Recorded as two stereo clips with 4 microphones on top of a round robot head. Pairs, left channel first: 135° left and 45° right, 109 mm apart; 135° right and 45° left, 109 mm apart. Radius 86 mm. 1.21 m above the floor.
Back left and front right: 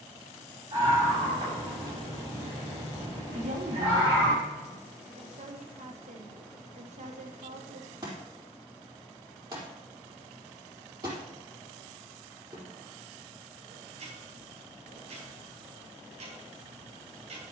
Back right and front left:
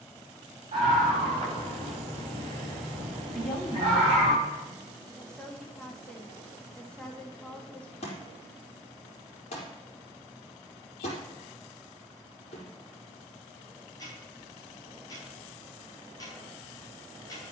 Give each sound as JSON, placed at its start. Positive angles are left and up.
{"t": 0.7, "sound": "a scream", "azimuth_deg": 0, "distance_m": 6.5}
{"t": 3.3, "sound": "a woman speaking", "azimuth_deg": -50, "distance_m": 4.0}
{"t": 5.1, "sound": "a woman speaking", "azimuth_deg": -55, "distance_m": 2.5}
{"t": 8.0, "sound": "a thud", "azimuth_deg": -100, "distance_m": 5.0}
{"t": 13.9, "sound": "ticking", "azimuth_deg": -75, "distance_m": 3.0}